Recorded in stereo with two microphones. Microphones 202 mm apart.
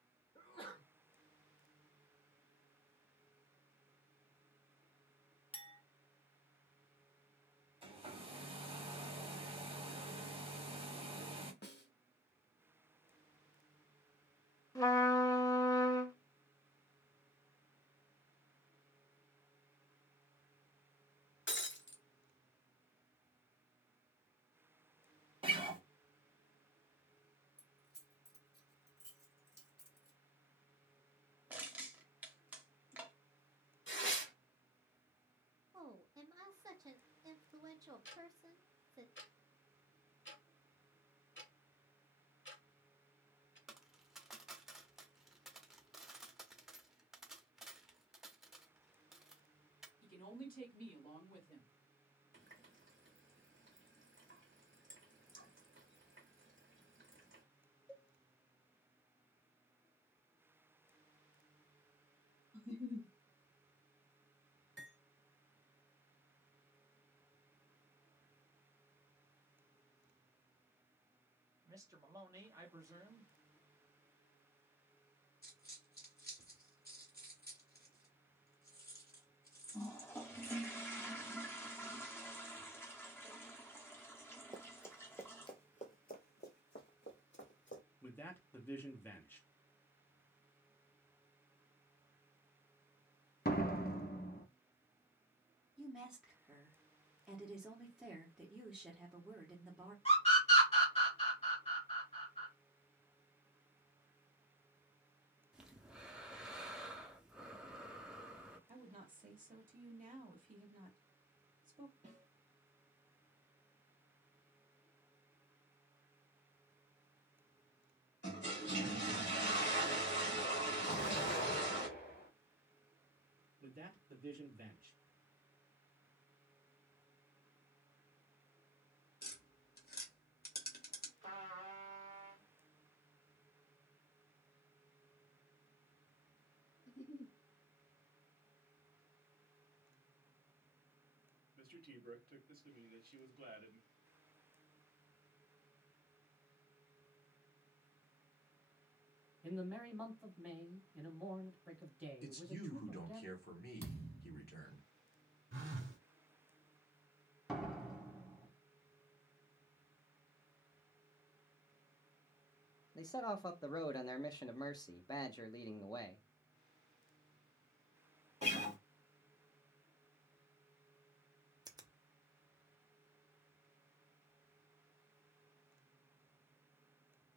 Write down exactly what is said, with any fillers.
Such an influential person that he can only take me along with him. Mister Maloney, I presume? With that, the vision vanished. You masked her, and it is only fair that you should have a word in the bar. Say so to you now if he had not spoken. With that, the vision vanished. Mister T-Brook took this to mean that she was gladdened. In the merry month of May, in a morn at break of day... It's you who don't death. care for me, he returned. They set off up the road on their mission of mercy, Badger leading the way.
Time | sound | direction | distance
0.3 | a sneeze | 25° left (ahead or behind) | 1.0 m
5.5 | a clink | 25° left (ahead or behind) | 0.5 m
7.8 | a hair dryer | 25° right (ahead or behind) | 0.9 m
11.6 | a snare drum | 55° left (ahead or behind) | 0.6 m
14.8 | a trumpet | 15° left (ahead or behind) | 0.5 m
21.5 | breaking glass | 65° left (ahead or behind) | 0.5 m
25.4 | a guitar | 25° right (ahead or behind) | 0.8 m
27.6 | keys jangling | 55° left (ahead or behind) | 1.6 m
31.5 | crushing | 10° right (ahead or behind) | 0.9 m
33.9 | tearing paper | 70° left (ahead or behind) | 1.0 m
35.7 | a woman speaking | 20° right (ahead or behind) | 0.7 m
38.0 | ticking | 65° left (ahead or behind) | 0.9 m
43.7 | a dropped coin | centre (ahead or behind) | 0.6 m
50.0 | a woman speaking | 45° left (ahead or behind) | 1.9 m
52.3 | a running tap | 75° right (ahead or behind) | 1.3 m
57.9 | a cowbell | 5° left (ahead or behind) | 1.0 m
62.5 | a giggle | 15° right (ahead or behind) | 1.4 m
64.8 | cutlery clinking | 65° right (ahead or behind) | 1.3 m
71.7 | a man speaking | 15° right (ahead or behind) | 0.9 m
75.4 | a dropped coin | 50° left (ahead or behind) | 1.4 m
79.7 | a toilet flushing | 10° left (ahead or behind) | 0.7 m
84.5 | running footsteps | 20° right (ahead or behind) | 0.7 m
88.0 | a man speaking | 10° left (ahead or behind) | 0.7 m
93.5 | a door slam | 50° left (ahead or behind) | 0.6 m
95.8 | a woman speaking | 5° right (ahead or behind) | 0.8 m
100.0 | a scream | 30° left (ahead or behind) | 2 m
105.5 | breathing | 5° right (ahead or behind) | 0.7 m
108.7 | a woman speaking | 40° right (ahead or behind) | 1.6 m
112.0 | a snare drum | 35° right (ahead or behind) | 1.4 m
118.2 | a toilet flushing | 60° left (ahead or behind) | 1.7 m
120.9 | an explosion | 50° left (ahead or behind) | 1.1 m
123.6 | a man speaking | 50° right (ahead or behind) | 1.4 m
129.2 | tapping | 50° left (ahead or behind) | 0.9 m
131.2 | a trumpet | 30° right (ahead or behind) | 1.4 m
136.9 | a giggle | 35° left (ahead or behind) | 0.8 m
141.6 | a man speaking | 50° right (ahead or behind) | 1.1 m
149.4 | a man speaking | 5° right (ahead or behind) | 1.0 m
152.2 | a man speaking | 55° left (ahead or behind) | 1.3 m
153.8 | a thud | 30° left (ahead or behind) | 1.3 m
155.5 | a phone buzzing | 70° right (ahead or behind) | 1.1 m
157.5 | a door slam | 5° right (ahead or behind) | 1.0 m
162.9 | a man speaking | 20° left (ahead or behind) | 0.5 m
168.4 | a guitar | 35° right (ahead or behind) | 1.4 m
171.7 | a finger snap | 20° right (ahead or behind) | 0.5 m